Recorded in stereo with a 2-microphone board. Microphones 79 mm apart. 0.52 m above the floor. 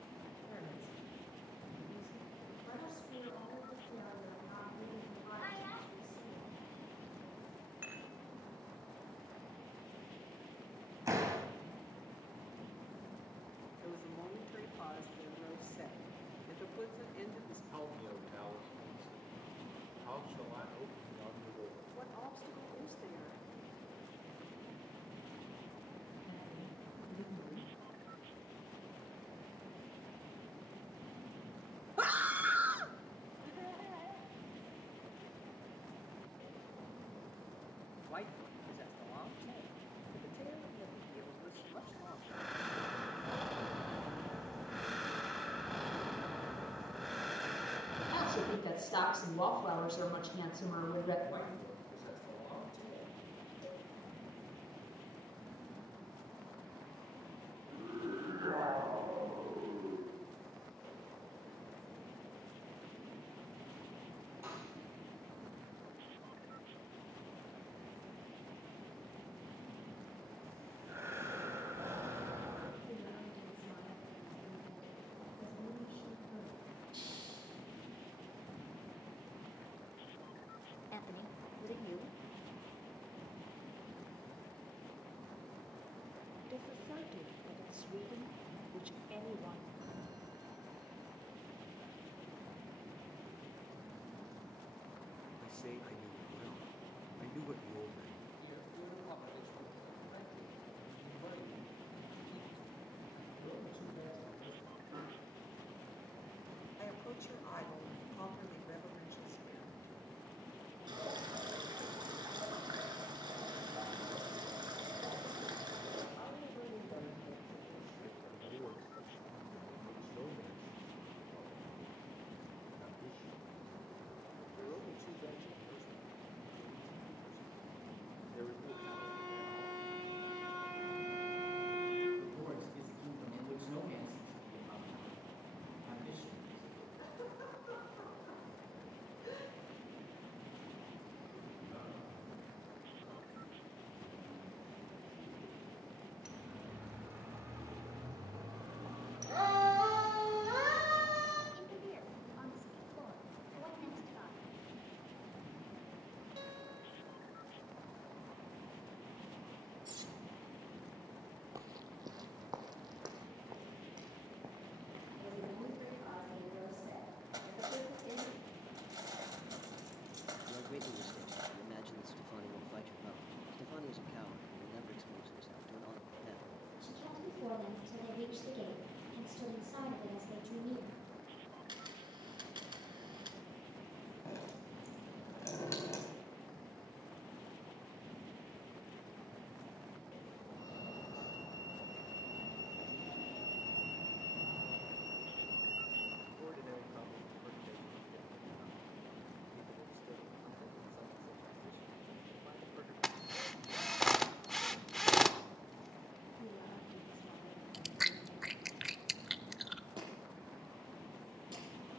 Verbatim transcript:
Correct. Let us fear only the failure of not living the lives which we see. There was a momentary pause, then Rose said, if it puts an end to this... Help me, O talisman. How shall I open yonder door? What obstacle is there? Whitefoot possessed a long tail, but the tail of Nimbleheels was much longer. I actually think that stocks and wallflowers are much handsomer with it. Whitefoot possessed a long tail. Anthony, was it you? It is asserted that in Sweden, which anyone I say I knew it well. I knew what the old man... Here, Theodore Popovich would thank you. You invite you. You're only too fast to listen. I approach your idol with a properly reverential spirit. You're only two dancing person. There is no power at all. The forest is a kingdom in which no man seems to be above another. Ambition is a gift. You are greatly mistaken if you imagine that Stefani will fight your brother. Stefani is a coward and will never expose himself to an honorable death. She kept before them until they reached the gate, and stood inside of it as they drew near. Ordinary copy of perturbation was given in the time. People would have stood implanted in some such position to find the perturbation. He allowed his mother and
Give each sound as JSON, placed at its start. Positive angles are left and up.
{"t": 0.5, "sound": "a woman speaking", "side_deg": 35, "distance_m": 1.9}
{"t": 2.6, "sound": "a woman speaking", "side_deg": 70, "distance_m": 5.5}
{"t": 5.4, "sound": "a child speaking", "side_deg": 30, "distance_m": 1.2}
{"t": 7.8, "sound": "dishes clattering", "side_deg": -30, "distance_m": 1.8}
{"t": 11.1, "sound": "a door slam", "side_deg": -45, "distance_m": 3.0}
{"t": 13.8, "sound": "a woman speaking", "side_deg": 20, "distance_m": 1.6}
{"t": 17.7, "sound": "a man speaking", "side_deg": -15, "distance_m": 2.0}
{"t": 21.9, "sound": "a woman speaking", "side_deg": 20, "distance_m": 1.6}
{"t": 26.3, "sound": "a woman speaking", "side_deg": 75, "distance_m": 7.5}
{"t": 32.0, "sound": "a scream", "side_deg": -20, "distance_m": 0.8}
{"t": 33.4, "sound": "laughter", "side_deg": -25, "distance_m": 0.8}
{"t": 38.1, "sound": "a man speaking", "side_deg": 25, "distance_m": 0.8}
{"t": 41.8, "sound": "breathing", "side_deg": 0, "distance_m": 1.2}
{"t": 48.1, "sound": "a woman speaking", "side_deg": 75, "distance_m": 4.5}
{"t": 51.3, "sound": "a man speaking", "side_deg": 55, "distance_m": 6.5}
{"t": 53.6, "sound": "a cowbell", "side_deg": 75, "distance_m": 2.5}
{"t": 57.7, "sound": "a scream", "side_deg": -65, "distance_m": 2.5}
{"t": 64.4, "sound": "a snare drum", "side_deg": -30, "distance_m": 5.5}
{"t": 70.4, "sound": "breathing", "side_deg": -35, "distance_m": 2.5}
{"t": 72.8, "sound": "a woman speaking", "side_deg": 20, "distance_m": 7.0}
{"t": 76.9, "sound": "a hiss", "side_deg": -75, "distance_m": 5.5}
{"t": 80.9, "sound": "a woman speaking", "side_deg": 35, "distance_m": 1.0}
{"t": 86.5, "sound": "a woman speaking", "side_deg": -15, "distance_m": 1.2}
{"t": 89.8, "sound": "a sliding door", "side_deg": -50, "distance_m": 0.7}
{"t": 95.4, "sound": "a man speaking", "side_deg": 10, "distance_m": 0.9}
{"t": 98.4, "sound": "a man speaking", "side_deg": 70, "distance_m": 3.0}
{"t": 103.3, "sound": "a man speaking", "side_deg": 80, "distance_m": 6.5}
{"t": 104.9, "sound": "a man speaking", "side_deg": -60, "distance_m": 8.0}
{"t": 106.8, "sound": "a woman speaking", "side_deg": 40, "distance_m": 2.0}
{"t": 110.9, "sound": "dripping", "side_deg": -65, "distance_m": 2.5}
{"t": 116.2, "sound": "a woman speaking", "side_deg": 60, "distance_m": 2.0}
{"t": 118.3, "sound": "a man speaking", "side_deg": 20, "distance_m": 1.3}
{"t": 124.6, "sound": "a man speaking", "side_deg": 35, "distance_m": 1.5}
{"t": 128.7, "sound": "a violin", "side_deg": -70, "distance_m": 7.5}
{"t": 132.2, "sound": "a man speaking", "side_deg": -20, "distance_m": 6.0}
{"t": 137.0, "sound": "a giggle", "side_deg": 50, "distance_m": 8.0}
{"t": 141.6, "sound": "a man speaking", "side_deg": 5, "distance_m": 8.5}
{"t": 146.2, "sound": "a siren", "side_deg": -10, "distance_m": 3.0}
{"t": 151.5, "sound": "a woman speaking", "side_deg": 0, "distance_m": 3.5}
{"t": 156.4, "sound": "a guitar", "side_deg": -80, "distance_m": 1.2}
{"t": 159.8, "sound": "cutlery clinking", "side_deg": -70, "distance_m": 1.6}
{"t": 161.6, "sound": "footsteps", "side_deg": -50, "distance_m": 0.9}
{"t": 165.2, "sound": "a woman speaking", "side_deg": -55, "distance_m": 8.5}
{"t": 167.3, "sound": "cutlery clinking", "side_deg": -60, "distance_m": 1.5}
{"t": 170.5, "sound": "a man speaking", "side_deg": 5, "distance_m": 0.7}
{"t": 176.8, "sound": "a woman speaking", "side_deg": -80, "distance_m": 9.0}
{"t": 181.7, "sound": "a camera shutter", "side_deg": -80, "distance_m": 1.3}
{"t": 184.2, "sound": "dripping", "side_deg": 40, "distance_m": 4.0}
{"t": 190.6, "sound": "a fire alarm", "side_deg": 60, "distance_m": 4.0}
{"t": 196.3, "sound": "a man speaking", "side_deg": -30, "distance_m": 1.3}
{"t": 203.0, "sound": "a drill", "side_deg": 5, "distance_m": 0.6}
{"t": 206.3, "sound": "a woman speaking", "side_deg": 70, "distance_m": 3.5}
{"t": 207.7, "sound": "chewing", "side_deg": 0, "distance_m": 0.5}
{"t": 210.0, "sound": "chopping", "side_deg": -80, "distance_m": 9.5}